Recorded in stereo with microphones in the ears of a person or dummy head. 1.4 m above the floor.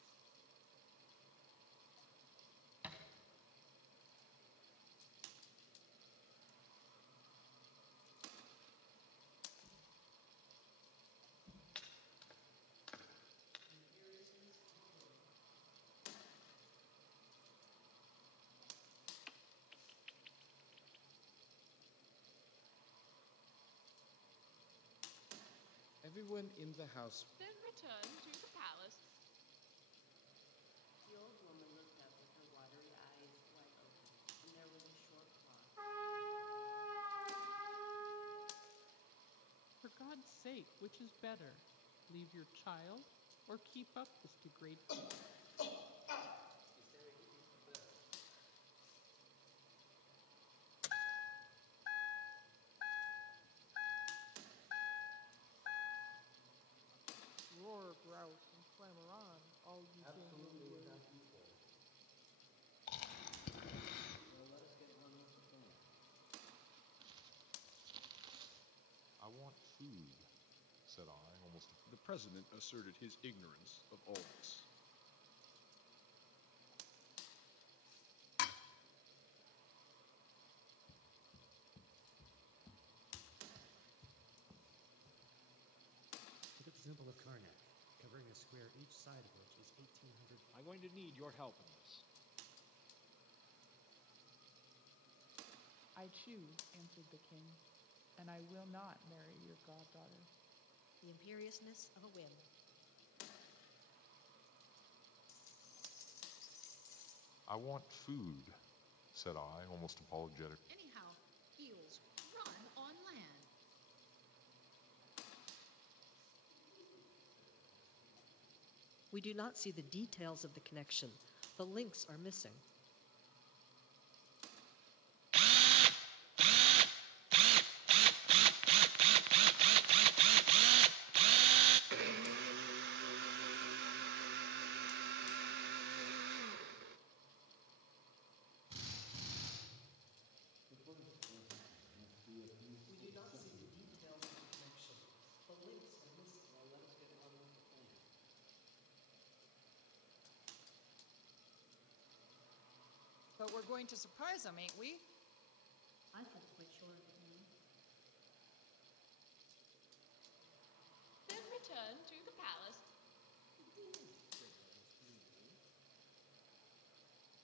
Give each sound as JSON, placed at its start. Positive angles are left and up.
{"t": 2.8, "sound": "a thud", "side_deg": -10, "distance_m": 3.0}
{"t": 9.6, "sound": "a whoosh", "side_deg": -25, "distance_m": 3.0}
{"t": 11.8, "sound": "chopping", "side_deg": 5, "distance_m": 3.0}
{"t": 13.7, "sound": "a woman speaking", "side_deg": 30, "distance_m": 9.5}
{"t": 19.3, "sound": "a crack", "side_deg": 0, "distance_m": 0.8}
{"t": 26.0, "sound": "a man speaking", "side_deg": 15, "distance_m": 0.6}
{"t": 27.4, "sound": "a woman speaking", "side_deg": -65, "distance_m": 0.5}
{"t": 31.1, "sound": "a woman speaking", "side_deg": 50, "distance_m": 3.0}
{"t": 35.8, "sound": "a trumpet", "side_deg": -20, "distance_m": 5.0}
{"t": 39.8, "sound": "a woman speaking", "side_deg": 60, "distance_m": 0.5}
{"t": 44.9, "sound": "a shout", "side_deg": 70, "distance_m": 4.5}
{"t": 46.8, "sound": "a man speaking", "side_deg": -10, "distance_m": 5.0}
{"t": 50.8, "sound": "a chime", "side_deg": 75, "distance_m": 1.5}
{"t": 57.5, "sound": "a woman speaking", "side_deg": -15, "distance_m": 0.6}
{"t": 60.0, "sound": "a man speaking", "side_deg": -10, "distance_m": 4.5}
{"t": 62.9, "sound": "chewing", "side_deg": 50, "distance_m": 1.8}
{"t": 64.3, "sound": "a man speaking", "side_deg": 45, "distance_m": 3.0}
{"t": 67.0, "sound": "crumpling", "side_deg": -25, "distance_m": 0.9}
{"t": 69.2, "sound": "a man speaking", "side_deg": -25, "distance_m": 0.7}
{"t": 71.9, "sound": "a man speaking", "side_deg": 35, "distance_m": 0.5}
{"t": 78.4, "sound": "dishes clattering", "side_deg": 60, "distance_m": 0.8}
{"t": 80.9, "sound": "footsteps", "side_deg": 40, "distance_m": 1.7}
{"t": 86.6, "sound": "a man speaking", "side_deg": -55, "distance_m": 0.7}
{"t": 90.5, "sound": "a man speaking", "side_deg": 0, "distance_m": 0.6}
{"t": 96.0, "sound": "a woman speaking", "side_deg": -5, "distance_m": 0.8}
{"t": 101.0, "sound": "a woman speaking", "side_deg": 80, "distance_m": 1.1}
{"t": 105.3, "sound": "keys jangling", "side_deg": 20, "distance_m": 3.5}
{"t": 107.5, "sound": "a man speaking", "side_deg": 20, "distance_m": 0.5}
{"t": 110.7, "sound": "a woman speaking", "side_deg": -60, "distance_m": 1.1}
{"t": 116.5, "sound": "a man speaking", "side_deg": 85, "distance_m": 8.5}
{"t": 119.1, "sound": "a man speaking", "side_deg": 5, "distance_m": 0.5}
{"t": 125.3, "sound": "a drill", "side_deg": -35, "distance_m": 0.5}
{"t": 131.9, "sound": "a blender", "side_deg": -55, "distance_m": 0.7}
{"t": 138.7, "sound": "a drill", "side_deg": -30, "distance_m": 6.5}
{"t": 140.7, "sound": "a man speaking", "side_deg": -25, "distance_m": 3.0}
{"t": 142.9, "sound": "a man speaking", "side_deg": 40, "distance_m": 6.5}
{"t": 146.5, "sound": "a man speaking", "side_deg": -45, "distance_m": 4.5}
{"t": 153.4, "sound": "a woman speaking", "side_deg": 90, "distance_m": 0.6}
{"t": 156.1, "sound": "a woman speaking", "side_deg": -85, "distance_m": 2.5}
{"t": 161.3, "sound": "a woman speaking", "side_deg": 40, "distance_m": 1.8}
{"t": 163.6, "sound": "a man speaking", "side_deg": -55, "distance_m": 1.5}